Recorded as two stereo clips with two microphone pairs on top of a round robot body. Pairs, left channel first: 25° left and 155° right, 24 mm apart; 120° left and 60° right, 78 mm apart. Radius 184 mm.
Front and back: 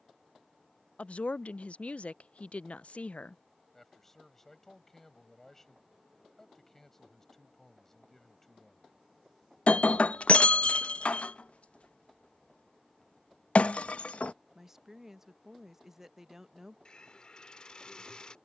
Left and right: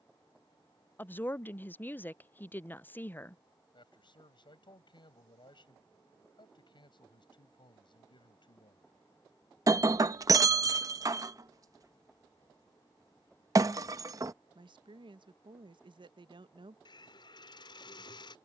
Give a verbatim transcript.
Absorbed in his music, he did not see her. After service, I told Campbell that I should have to cancel his two ponies and give him two others. My experience with boys is that they don't know.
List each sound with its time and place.
1.0 s a woman speaking: 55° left
3.7 s a man speaking: 100° left
9.7 s breaking glass: 15° right
14.6 s a woman speaking: 80° right
16.9 s a hiss: 85° left